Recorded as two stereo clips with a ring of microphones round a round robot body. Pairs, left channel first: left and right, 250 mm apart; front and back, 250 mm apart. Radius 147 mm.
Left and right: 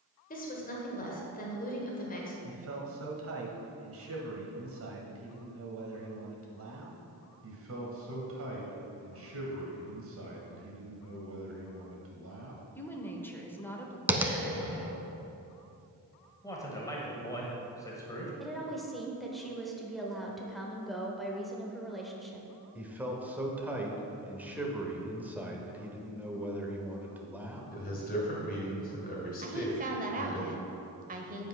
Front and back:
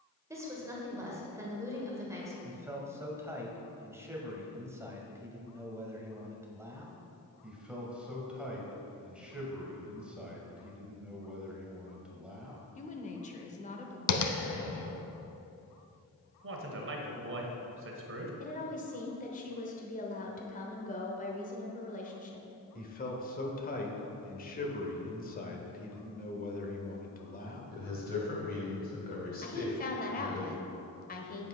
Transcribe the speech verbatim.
This was nothing less than the looting of the banks. He felt so tight and shivery inside that he didn't know whether he wanted to laugh He felt so tight and shivery inside that he didn't know whether he wanted to laugh Human nature is not a. What a delightful boy, said Scrooge. It had always seemed that she was to be allowed to come and go by reason of her relationship. He felt so tight and shivery inside that he didn't know whether he wanted to laugh It has different meanings in every I hain't state. found that out yet. I hain't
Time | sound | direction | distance
0.3 | a woman speaking | 110° left | 1.6 m
2.4 | a man speaking | 100° right | 1.7 m
7.4 | a man speaking | 95° right | 1.9 m
12.8 | a woman speaking | 15° left | 1.0 m
14.1 | tapping | 5° right | 1.0 m
16.4 | a man speaking | 165° left | 1.3 m
18.4 | a woman speaking | straight ahead | 1.2 m
22.8 | a man speaking | 10° right | 1.3 m
27.7 | a man speaking | 45° left | 2.5 m
29.4 | a woman speaking | 45° right | 1.3 m